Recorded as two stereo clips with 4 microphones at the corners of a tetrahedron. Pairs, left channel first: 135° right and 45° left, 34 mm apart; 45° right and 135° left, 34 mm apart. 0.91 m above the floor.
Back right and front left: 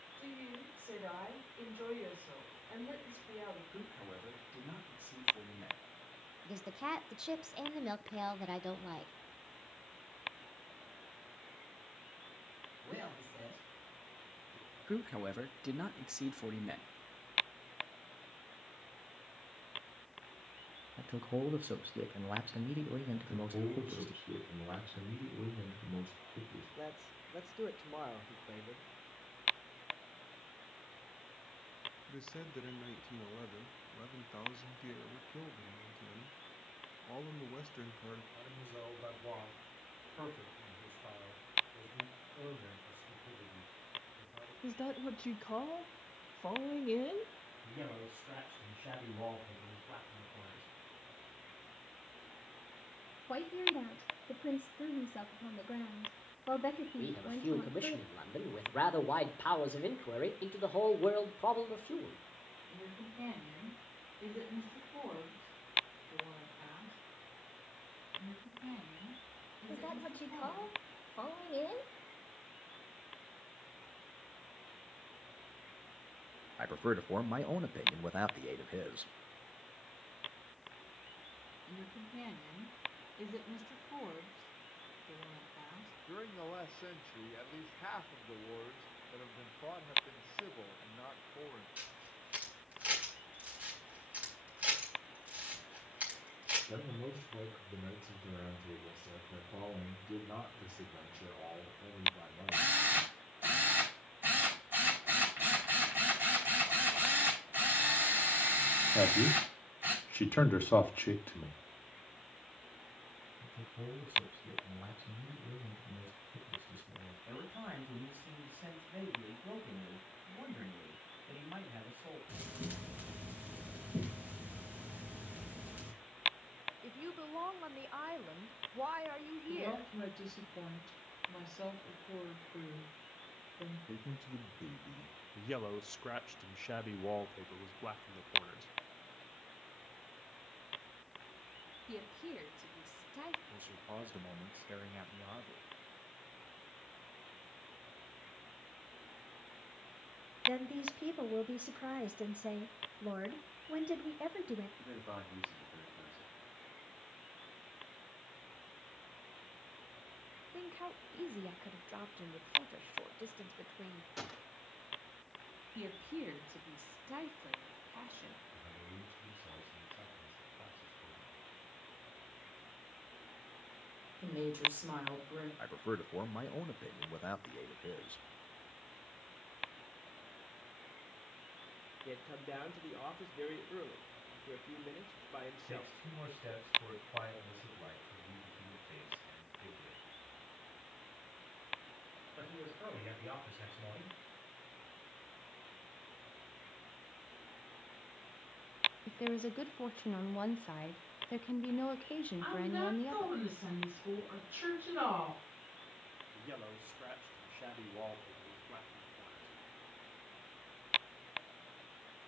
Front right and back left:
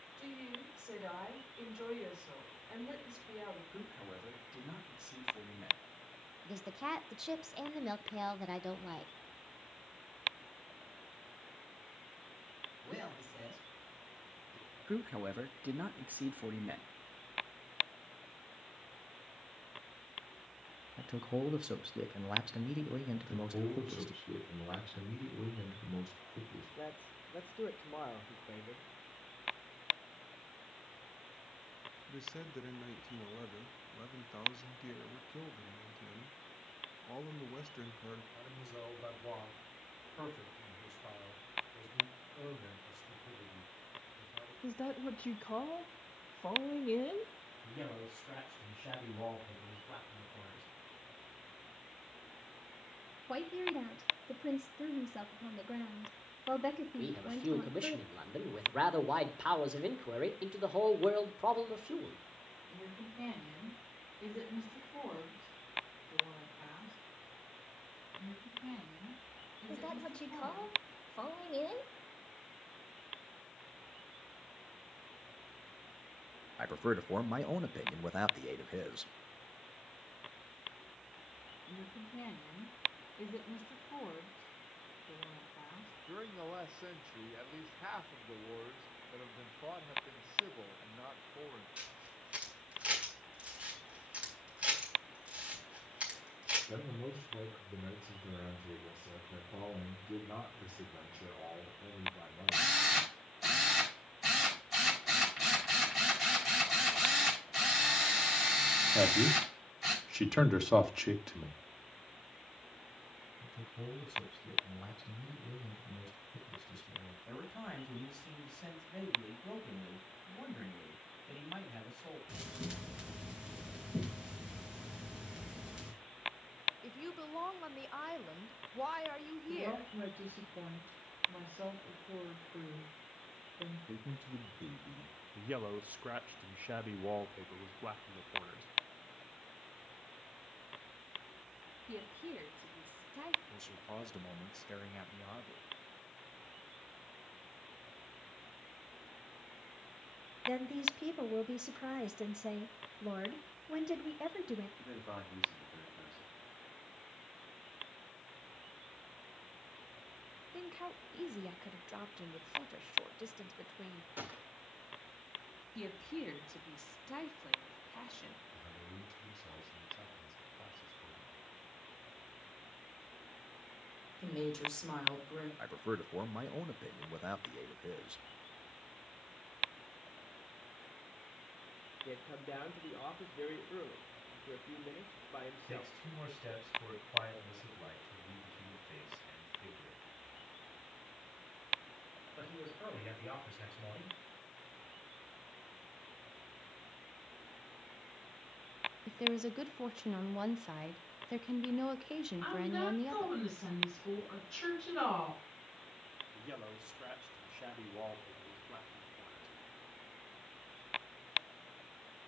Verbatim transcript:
To you, said I, enjoy yourself, and let this be our—" The poop, however, did not exceed forty men. It is the cat, the chips, and the milk pail that I don't like. Well, he says. The poop, however, did not exceed forty men. I took hold of Soap Stick and lapsed immediately into the most hopeless state. and lapsed immediately into the most hopeless. Let's let's do it tomorrow, he quavered. It is said that in nineteen eleven, eleven thousand deer were killed in Montana, all in the western part of Mademoiselle Vaudois, perfect in her style, was the ermine of stupidity. Without Is that what you call falling in? The yellow, scratched and shabby wallpaper was black in the corners. Quite wearied out, the prince threw himself upon the ground, while Bécafigue We have a fuel commission further. in London with rather wide powers of inquiry into the whole world problem of fuel. And your companion, is it Mister Forbes? the woman asked. And your companion, is, is it that Mister what you Forbes? Call falling in? I prefer to form my own opinion without the aid of his. And your companion, is it Mister Forbes? the woman asked. During the last century, at least half of the wars that have been fought have been civil and not foreign. Then the most part of the Knights of the Round Table said that falling did not this adventure all only by might. Have you? She turned her soft cheek to me. I took hold of Soap Stick and lapsed immediately into the most hopeless despair. There were times when he seemed to sense vaguely, gropingly, wonderingly, that he might have a soul. If you belong on the island, why are you here? How can I disappoint myself, a poor prude? Then taken to the baby. The yellow, scratched and shabby wallpaper was black in the corners. He appeared to be stifled. Mercer paused a moment, staring at me oddly. Then these people will be surprised and say, Lord, when did we ever do it? You made a fine use of the third person. Think how easy I could have dropped him with such a short distance between. He appeared to be stifling with passion. They have a room to themselves and the chaplains have classes for them. The major smiled grimly. I prefer to form my own opinion without the aid of his. He had come down to the office very early, and for a few minutes was by himself. Takes two more steps toward quietness of light to read the human face and figure. But he was early at the office next morning. If there is a good fortune on one side, there can be no occasion for any on the other. I'm not going to Sunday school or church at all. The yellow, scratched and shabby wallpaper was black in the corners.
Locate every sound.
0.2 s a woman speaking: 65° left, 6 m
3.7 s a man speaking: 70° left, 4 m
6.5 s a woman speaking: 80° left, 0.7 m
12.8 s a man speaking: 65° left, 6.5 m
14.9 s a man speaking: 115° left, 0.8 m
21.0 s a man speaking: 70° left, 0.8 m
23.1 s a man speaking: 55° left, 3 m
26.8 s a man speaking: 35° right, 1.0 m
32.1 s a man speaking: 105° right, 0.8 m
38.3 s a man speaking: 50° left, 4 m
44.6 s a woman speaking: 85° right, 0.7 m
47.6 s a man speaking: 30° left, 4 m
53.3 s a woman speaking: 155° right, 1.1 m
57.0 s a man speaking: 165° right, 1.4 m
62.7 s a woman speaking: 70° left, 5 m
68.2 s a woman speaking: 35° left, 6.5 m
69.7 s a woman speaking: 100° right, 1.3 m
76.6 s a man speaking: 75° left, 0.5 m
81.7 s a woman speaking: 40° right, 1.0 m
86.1 s a man speaking: 175° right, 0.9 m
91.8 s a camera shutter: 80° left, 4 m
96.7 s a man speaking: 75° left, 2.5 m
102.5 s a drill: 50° left, 7.5 m
109.0 s a man speaking: 150° right, 1.2 m
113.4 s a man speaking: 35° left, 6 m
117.3 s a man speaking: 30° left, 4.5 m
122.3 s a thud: 65° left, 5 m
126.8 s a woman speaking: 45° left, 0.6 m
129.5 s a woman speaking: 150° left, 2 m
133.9 s a man speaking: 140° left, 1.3 m
135.3 s a man speaking: 150° left, 0.6 m
141.9 s a woman speaking: 110° left, 1.7 m
143.5 s a man speaking: 25° left, 0.8 m
150.5 s a woman speaking: 75° left, 1.3 m
154.8 s a man speaking: 50° left, 2.5 m
160.5 s a woman speaking: 75° left, 0.8 m
164.2 s a gunshot: 130° left, 2 m
165.8 s a woman speaking: 30° left, 1.5 m
168.5 s a man speaking: 35° left, 5 m
174.2 s a woman speaking: 25° left, 2.5 m
175.6 s a man speaking: 170° right, 0.6 m
182.1 s a man speaking: 50° right, 0.9 m
185.7 s a man speaking: 40° left, 6.5 m
192.4 s a man speaking: 30° left, 4 m
199.1 s a woman speaking: 155° right, 0.6 m
202.4 s a woman speaking: 30° left, 5.5 m
206.3 s a man speaking: 75° left, 1.8 m